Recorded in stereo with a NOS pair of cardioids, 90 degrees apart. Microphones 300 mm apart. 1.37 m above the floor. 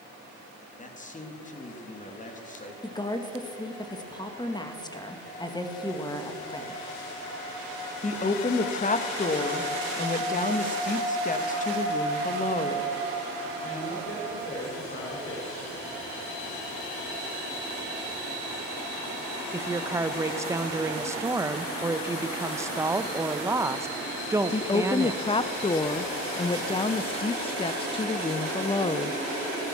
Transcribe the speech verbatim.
That seemed to me to be the last sight. He guards the sleep of his pauper master as if he were a prince. He opened the trap door and went down the steep steps to the room below. If your car breaks down during a storm, or if you become stalled or lost, don't panic. He opened the trap door and went down the steep steps to the room below.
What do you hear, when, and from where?
0.8 s a man speaking: 25° left, 3 m
2.8 s a woman speaking: 15° left, 2 m
8.0 s a woman speaking: 25° left, 1.4 m
13.6 s a woman speaking: 45° left, 5.5 m
19.5 s a woman speaking: 10° right, 0.9 m
24.5 s a woman speaking: 20° left, 0.6 m